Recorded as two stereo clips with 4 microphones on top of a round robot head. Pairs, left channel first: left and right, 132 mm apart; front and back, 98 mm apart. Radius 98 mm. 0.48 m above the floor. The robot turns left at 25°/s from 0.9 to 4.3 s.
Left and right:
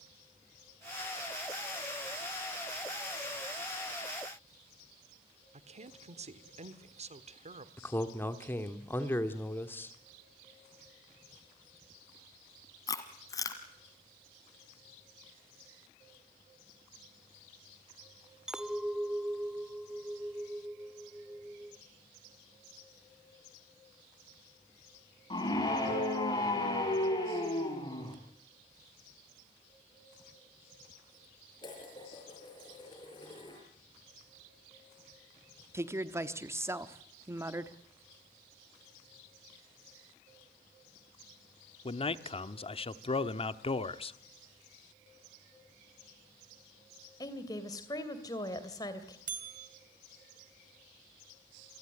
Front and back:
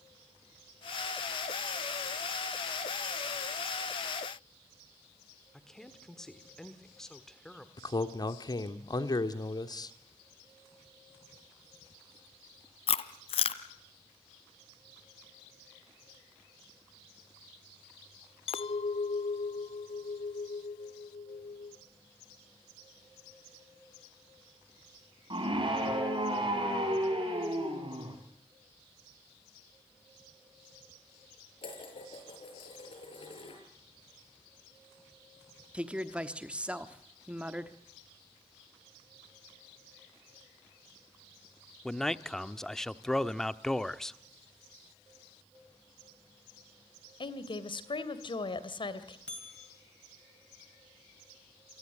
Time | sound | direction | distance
5.5 | a woman speaking | 85° right | 1.6 m
7.8 | a man speaking | 20° left | 1.7 m
12.9 | chewing | 20° left | 1.2 m
18.5 | a clink | 5° right | 0.6 m
25.3 | a scream | 140° left | 5 m
31.6 | dishes clattering | 25° left | 7 m
35.7 | a woman speaking | 120° right | 1.1 m
41.9 | a man speaking | 80° left | 1.0 m
47.2 | a woman speaking | 25° left | 2.5 m
49.3 | a bell | 85° right | 2.5 m